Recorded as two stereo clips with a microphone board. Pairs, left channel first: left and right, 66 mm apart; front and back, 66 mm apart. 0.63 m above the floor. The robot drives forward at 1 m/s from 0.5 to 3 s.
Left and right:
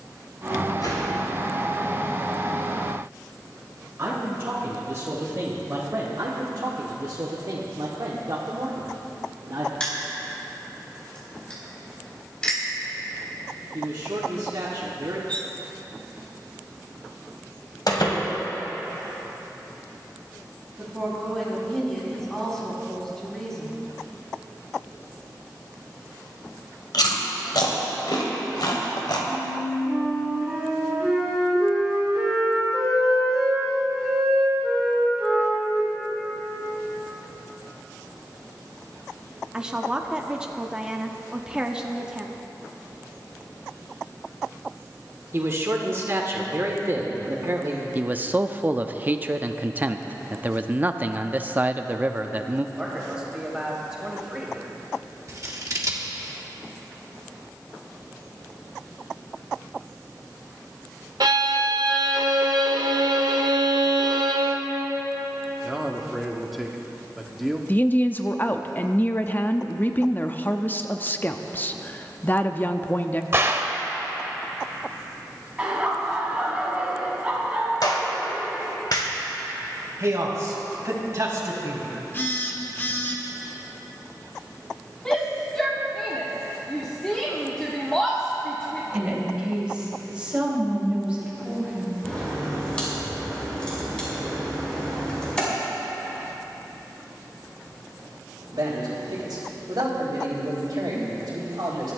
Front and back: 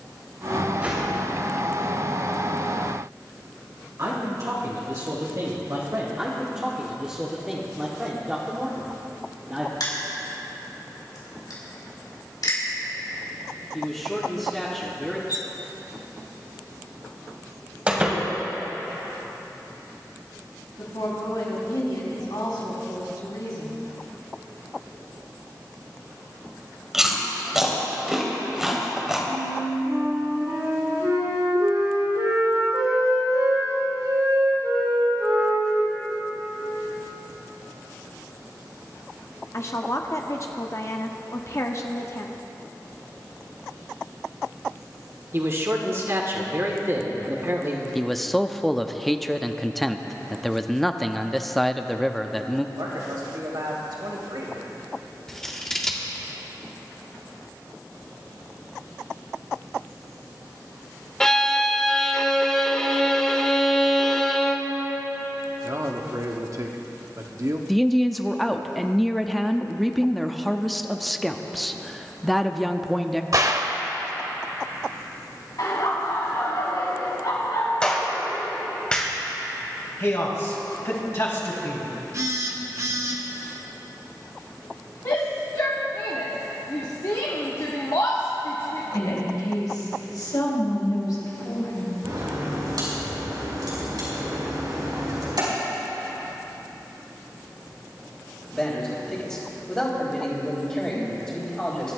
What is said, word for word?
I've been talking to this sort of thing with my friend. I've been talking to this sort of thing with my friend, Doctor Mortimer. I've... He was short in stature, very... The foregoing opinion is also opposed to reason. I shall walk that ridgepole, Diana, or perish in the attempt. He was short in stature, very thin, and apparently he was so full of hatred and contempt that there was nothing on this side of the river that moved. Margaret must be about twenty-three. Now I'm afraid it will take a deal. The Indians were out and near at hand, reaping their harvest of scalps. That of young Poindexter. Chaos, catastrophe. Mister Phoenix, you seem to be lost between... In any case, someone knows it for him. Banners with tickets, without permitting the women carrying them to objects.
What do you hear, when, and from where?
0.8 s a whoosh: 110° left, 5.5 m; by 1.2 s 115° left, 5.5 m
4.0 s a man speaking: 140° right, 2.5 m
6.2 s a man speaking: 105° right, 1.5 m
9.8 s crushing: 15° left, 4.5 m
13.7 s a man speaking: 80° right, 1.5 m
15.3 s cutlery clinking: 15° left, 0.8 m
17.9 s a door slam: 110° left, 2.5 m
20.8 s a woman speaking: 5° left, 4.5 m
26.9 s chewing: 95° left, 1.9 m
29.3 s a flute: 175° left, 5 m
39.5 s a woman speaking: 15° right, 0.8 m
45.3 s a man speaking: 135° right, 1.8 m
48.0 s a man speaking: 90° right, 0.5 m
52.8 s a man speaking: 170° right, 3 m
55.3 s scissors: 80° right, 1.6 m
61.2 s a violin: 85° right, 0.9 m
65.6 s a man speaking: straight behind, 1.1 m
67.7 s a woman speaking: 90° left, 0.5 m
73.3 s a gunshot: 140° right, 0.9 m
75.6 s laughter: 15° right, 4 m
77.8 s a clap: 75° left, 2 m
80.0 s a man speaking: 45° right, 3.5 m
82.1 s a phone buzzing: 145° left, 1.3 m
85.0 s a shout: 15° left, 1.4 m
88.9 s a woman speaking: 20° right, 4 m
92.0 s a crack: 165° left, 5.5 m
98.5 s a man speaking: 75° right, 3 m